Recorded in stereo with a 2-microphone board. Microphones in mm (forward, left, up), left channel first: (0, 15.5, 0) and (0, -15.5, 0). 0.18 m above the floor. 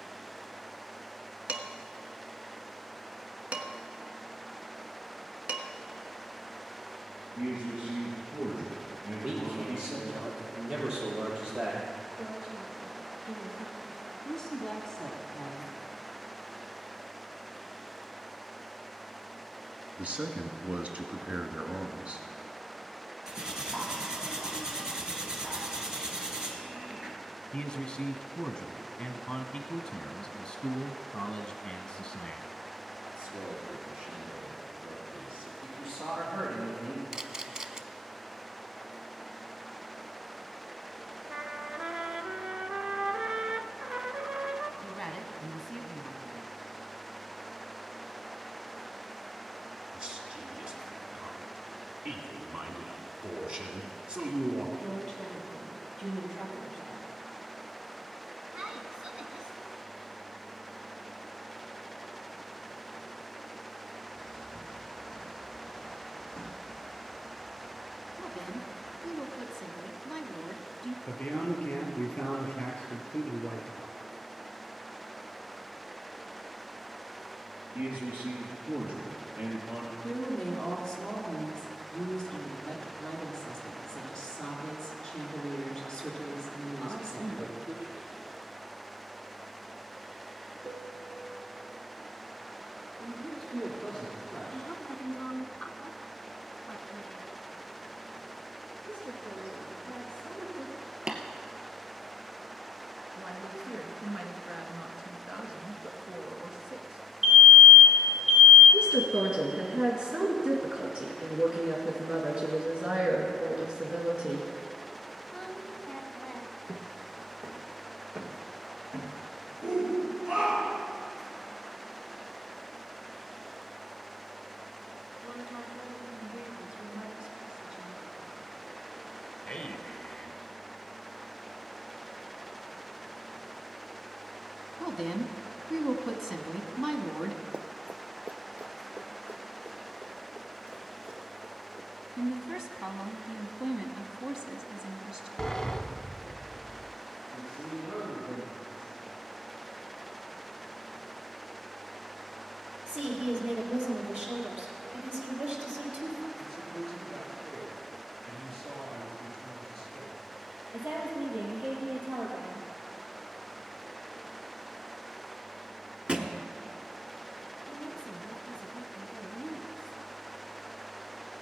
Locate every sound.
1.5 s dishes clattering: 55° right (ahead or behind), 1.3 m
7.3 s a man speaking: 40° right (ahead or behind), 3.5 m
9.1 s a man speaking: 30° right (ahead or behind), 6 m
12.2 s a woman speaking: 20° right (ahead or behind), 3.5 m
14.2 s a woman speaking: 15° left (ahead or behind), 1.1 m
20.0 s a man speaking: 50° right (ahead or behind), 1.6 m
23.3 s cutlery clinking: 20° right (ahead or behind), 2 m
27.5 s a man speaking: 30° left (ahead or behind), 1.2 m
33.1 s a man speaking: 60° right (ahead or behind), 3 m
35.6 s a man speaking: 10° right (ahead or behind), 5 m
37.1 s a camera shutter: 20° right (ahead or behind), 0.6 m
41.3 s a trumpet: 35° right (ahead or behind), 0.6 m
44.8 s a woman speaking: 10° left (ahead or behind), 1.4 m
49.9 s a man speaking: 40° right (ahead or behind), 2.0 m
54.8 s a woman speaking: centre (ahead or behind), 5 m
58.5 s a woman speaking: 35° right (ahead or behind), 1.8 m
64.1 s footsteps: 40° left (ahead or behind), 5.5 m; by 69.2 s 30° right (ahead or behind), 4.5 m
68.2 s a woman speaking: 10° left (ahead or behind), 1.1 m
71.1 s a man speaking: 50° left (ahead or behind), 4 m
77.7 s a man speaking: 70° right (ahead or behind), 4 m
80.0 s a woman speaking: 15° left (ahead or behind), 3 m
86.8 s a man speaking: 55° right (ahead or behind), 4.5 m
90.6 s a piano: 45° right (ahead or behind), 0.7 m
93.0 s a man speaking: 15° left (ahead or behind), 2.5 m
94.5 s a woman speaking: 35° left (ahead or behind), 1.3 m
98.8 s a woman speaking: 60° right (ahead or behind), 5.5 m
101.1 s tapping: 25° right (ahead or behind), 2 m
103.2 s a woman speaking: 25° right (ahead or behind), 1.9 m
107.2 s a fire alarm: 15° right (ahead or behind), 4.5 m
108.7 s a woman speaking: 30° right (ahead or behind), 2.5 m
115.3 s a woman speaking: 20° left (ahead or behind), 1.1 m
116.7 s footsteps: 80° right, 1.6 m; by 119.2 s 35° right (ahead or behind), 4 m
119.6 s a shout: 35° right (ahead or behind), 3 m
125.2 s a woman speaking: 40° right (ahead or behind), 2 m
129.4 s a man speaking: 30° left (ahead or behind), 1.2 m
134.8 s a woman speaking: 10° right (ahead or behind), 1.1 m
137.5 s running footsteps: 50° right (ahead or behind), 0.6 m; by 141.9 s 65° right (ahead or behind), 5 m
142.2 s a woman speaking: 20° right (ahead or behind), 1.0 m
145.4 s a sliding door: 20° left (ahead or behind), 0.6 m
147.3 s a man speaking: 10° right (ahead or behind), 6 m
152.9 s a woman speaking: 65° right (ahead or behind), 3 m
156.3 s a man speaking: 5° left (ahead or behind), 3.5 m
160.7 s a woman speaking: 60° right (ahead or behind), 5 m
166.1 s a thud: 40° right (ahead or behind), 1.1 m
167.7 s a woman speaking: 45° left (ahead or behind), 1.5 m